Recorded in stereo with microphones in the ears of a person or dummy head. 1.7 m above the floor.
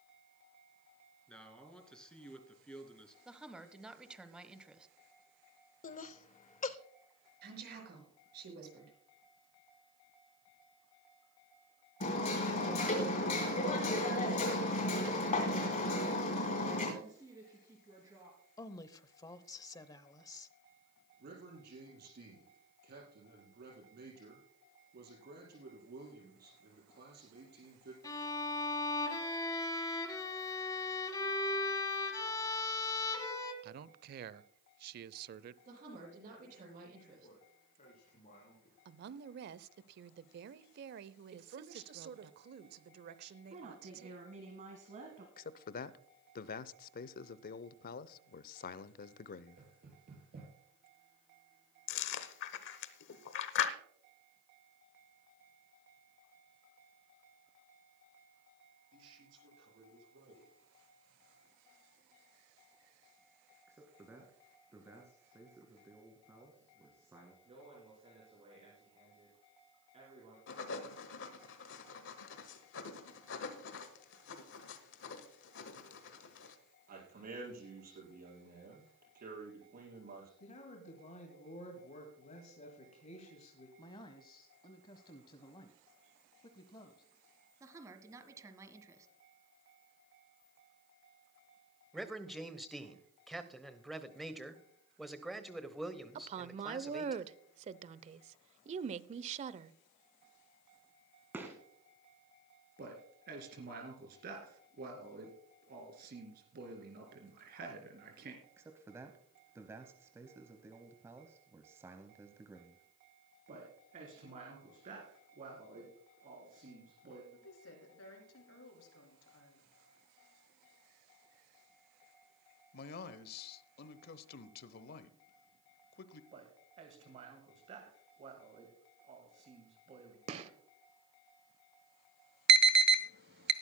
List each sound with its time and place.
1.3 s a man speaking: 5° left (ahead or behind), 2.5 m
3.2 s a woman speaking: 5° right (ahead or behind), 1.1 m
5.8 s laughter: 35° left (ahead or behind), 0.6 m
7.4 s a woman speaking: 60° right (ahead or behind), 5.5 m
12.0 s hammering: 40° left (ahead or behind), 3 m
17.0 s a woman speaking: 20° right (ahead or behind), 3 m
18.6 s a woman speaking: 20° left (ahead or behind), 0.8 m
21.2 s a man speaking: 55° right (ahead or behind), 4.5 m
28.0 s a violin: 20° left (ahead or behind), 1.7 m
33.6 s a man speaking: 55° right (ahead or behind), 0.5 m
35.6 s a woman speaking: 50° right (ahead or behind), 9.5 m
37.2 s a man speaking: 45° left (ahead or behind), 3.5 m
38.9 s a woman speaking: 60° right (ahead or behind), 0.6 m
41.3 s a woman speaking: 55° right (ahead or behind), 0.8 m
43.5 s a woman speaking: 40° right (ahead or behind), 1.6 m
45.4 s a man speaking: 50° left (ahead or behind), 0.6 m
49.6 s knocking: 55° right (ahead or behind), 6.5 m
51.9 s chewing: 65° left (ahead or behind), 0.8 m
58.9 s a man speaking: 80° right, 9 m
63.7 s a man speaking: 15° right (ahead or behind), 2 m
67.4 s a man speaking: 35° right (ahead or behind), 4 m
70.5 s writing: 65° left (ahead or behind), 1.6 m
76.9 s a man speaking: 50° right (ahead or behind), 5 m
80.4 s a man speaking: 40° left (ahead or behind), 2.0 m
83.8 s a man speaking: 25° left (ahead or behind), 0.9 m
87.6 s a woman speaking: 20° right (ahead or behind), 1.5 m
91.9 s a man speaking: centre (ahead or behind), 0.9 m
96.2 s a woman speaking: 40° right (ahead or behind), 0.6 m
101.3 s a gunshot: 10° right (ahead or behind), 1.9 m
102.8 s a man speaking: 55° right (ahead or behind), 2.5 m
108.6 s a man speaking: 20° right (ahead or behind), 0.9 m
113.5 s a man speaking: 45° right (ahead or behind), 3.5 m
117.3 s a woman speaking: 85° left, 5.5 m
122.7 s a man speaking: 50° left (ahead or behind), 0.8 m
126.3 s a man speaking: 40° right (ahead or behind), 1.8 m
130.3 s a gunshot: 35° right (ahead or behind), 1.0 m
132.5 s an alarm: 50° right (ahead or behind), 0.5 m